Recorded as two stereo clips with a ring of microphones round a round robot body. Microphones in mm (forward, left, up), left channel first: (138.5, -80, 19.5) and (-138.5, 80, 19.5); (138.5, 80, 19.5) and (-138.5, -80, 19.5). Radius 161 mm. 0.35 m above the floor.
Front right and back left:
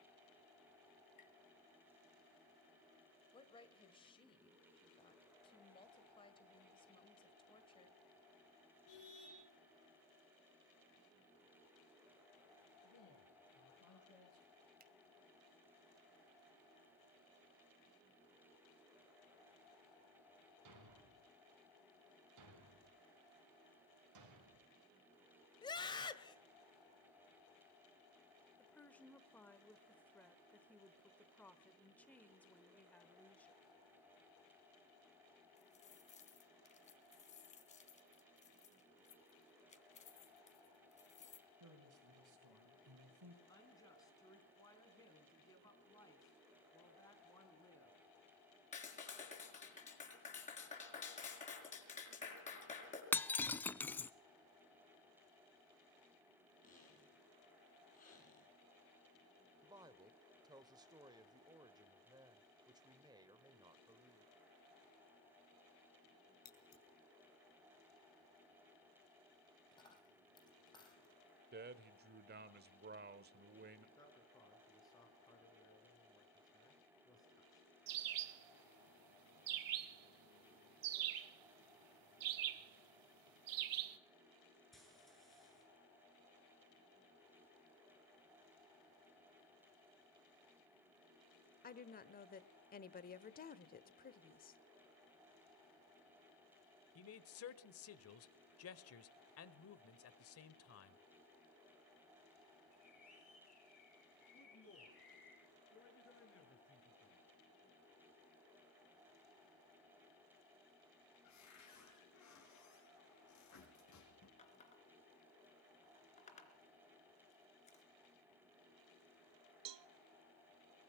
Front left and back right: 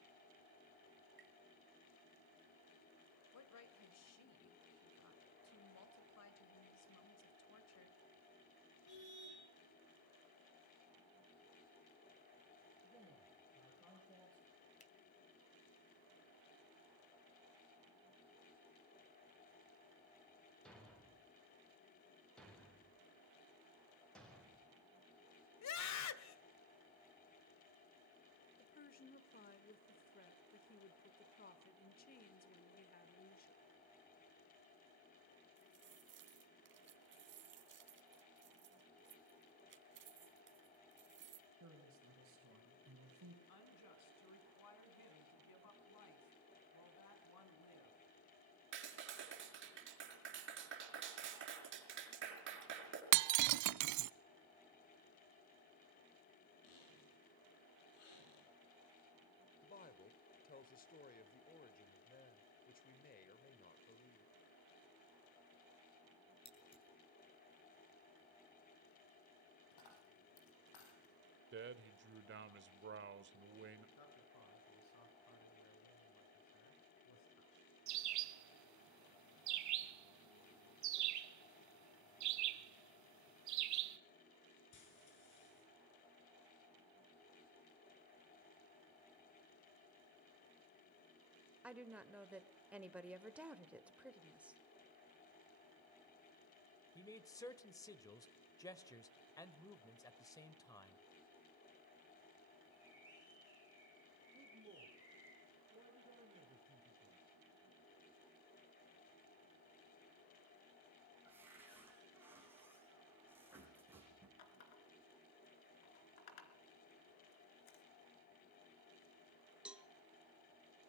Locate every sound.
1.2 s tapping: 95° right, 2 m
3.3 s a woman speaking: 40° left, 2 m
8.9 s a car horn: 15° left, 9.5 m
12.8 s a man speaking: 45° right, 7.5 m
14.8 s a finger snap: 95° left, 1.7 m
20.6 s a thud: 115° left, 4 m
25.6 s a scream: 45° left, 1.7 m
28.6 s a woman speaking: 50° left, 1.1 m
35.6 s keys jangling: 100° right, 2.5 m
41.6 s a man speaking: 165° left, 3 m
43.5 s a woman speaking: 50° left, 3.5 m
48.7 s a clap: 95° right, 6 m
53.1 s breaking glass: 115° right, 0.5 m
56.6 s a squeak: 35° left, 8 m
59.6 s a woman speaking: 80° left, 1.1 m
66.5 s scissors: 40° right, 5 m
69.7 s a dropped coin: 45° left, 6 m
71.5 s a man speaking: 175° right, 1.1 m
74.0 s a man speaking: 50° left, 5 m
77.9 s a bird: 175° left, 1.2 m
84.7 s frying: 60° left, 6 m
91.6 s a woman speaking: 65° right, 1.1 m
97.0 s a man speaking: 45° right, 1.3 m
102.7 s a bird: 15° right, 8 m
104.3 s a man speaking: 80° right, 5.5 m
111.2 s a cupboard door: 65° right, 6 m
114.4 s a running tap: 40° left, 3 m
119.7 s a cowbell: 125° left, 0.6 m